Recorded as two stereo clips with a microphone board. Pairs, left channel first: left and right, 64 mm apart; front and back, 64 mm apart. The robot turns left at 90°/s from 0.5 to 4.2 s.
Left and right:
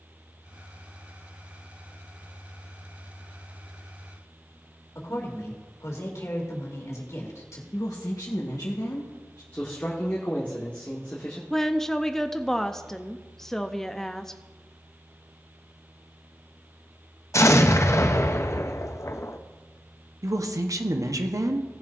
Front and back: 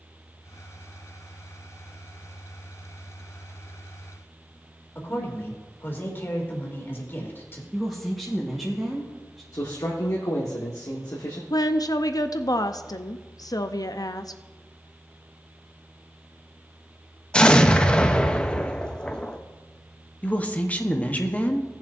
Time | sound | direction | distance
5.0 | a man speaking | 55° left | 2.5 m
7.7 | a woman speaking | 95° left | 1.3 m
9.5 | a man speaking | 25° left | 1.3 m
11.5 | a woman speaking | 5° left | 0.6 m
17.3 | an explosion | 70° left | 0.6 m
20.2 | a woman speaking | 65° right | 0.9 m